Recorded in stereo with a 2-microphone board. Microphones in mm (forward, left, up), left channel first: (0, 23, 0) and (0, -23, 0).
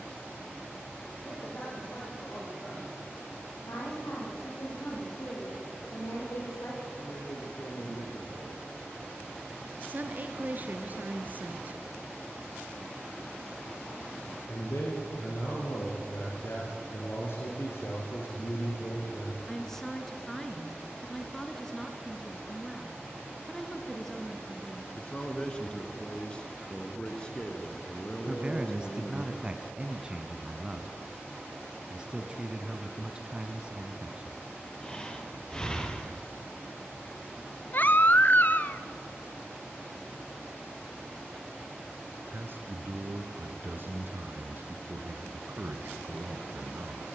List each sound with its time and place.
1.2 s a man speaking: 35° left (ahead or behind), 9 m
3.6 s a woman speaking: 70° left (ahead or behind), 10 m
7.0 s a man speaking: 60° left (ahead or behind), 4.5 m
9.8 s a woman speaking: 40° right (ahead or behind), 2 m
14.5 s a man speaking: 55° left (ahead or behind), 4 m
19.5 s a woman speaking: 10° left (ahead or behind), 2.5 m
25.0 s a man speaking: 20° left (ahead or behind), 2 m
28.3 s a man speaking: 20° right (ahead or behind), 1.3 m
34.8 s breathing: 15° left (ahead or behind), 1.9 m
37.7 s a baby crying: 40° left (ahead or behind), 0.9 m
42.3 s a man speaking: 50° right (ahead or behind), 1.8 m